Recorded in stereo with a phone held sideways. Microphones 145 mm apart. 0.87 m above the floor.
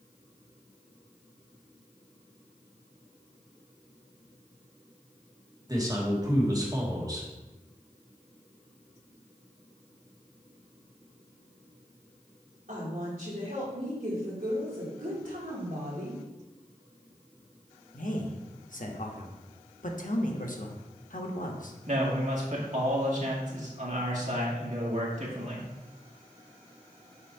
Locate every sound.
5.7 s a man speaking: 25° right (ahead or behind), 1.6 m
12.7 s a woman speaking: 70° right (ahead or behind), 2.5 m
17.9 s a man speaking: 65° left (ahead or behind), 0.9 m
21.9 s a man speaking: 55° right (ahead or behind), 1.8 m